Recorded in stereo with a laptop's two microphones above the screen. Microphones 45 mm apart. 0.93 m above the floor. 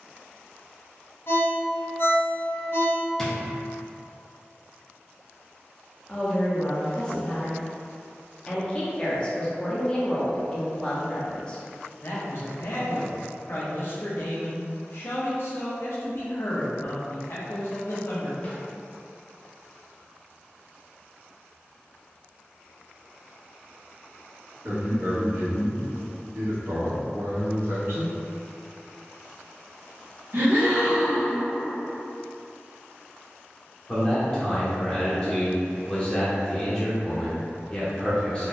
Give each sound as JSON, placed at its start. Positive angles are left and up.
{"t": 1.3, "sound": "a ringtone", "side_deg": 60, "distance_m": 0.9}
{"t": 3.2, "sound": "a drawer", "side_deg": 10, "distance_m": 0.6}
{"t": 6.1, "sound": "a woman speaking", "side_deg": 20, "distance_m": 0.7}
{"t": 12.0, "sound": "a man speaking", "side_deg": 55, "distance_m": 0.9}
{"t": 18.4, "sound": "a snare drum", "side_deg": 25, "distance_m": 0.6}
{"t": 24.6, "sound": "a man speaking", "side_deg": -75, "distance_m": 1.4}
{"t": 30.3, "sound": "a gasp", "side_deg": -75, "distance_m": 1.4}
{"t": 33.9, "sound": "a man speaking", "side_deg": 15, "distance_m": 0.9}